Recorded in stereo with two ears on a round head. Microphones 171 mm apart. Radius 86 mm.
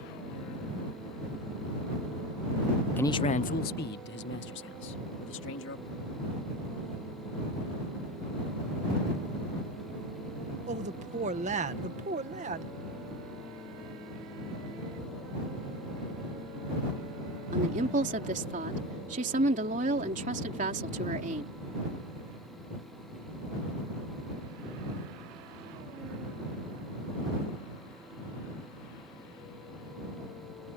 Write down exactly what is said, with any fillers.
Anish ran full speed to his master's house. The stranger... Oh, the poor lad, the poor lad. On the impulse of this thought, she summoned a loyal and trusted vassal to her aid.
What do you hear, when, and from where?
3.0 s a man speaking: 10° left (ahead or behind); by 5.8 s 75° left (ahead or behind)
10.7 s a man speaking: 40° right (ahead or behind)
17.5 s a woman speaking: 40° right (ahead or behind)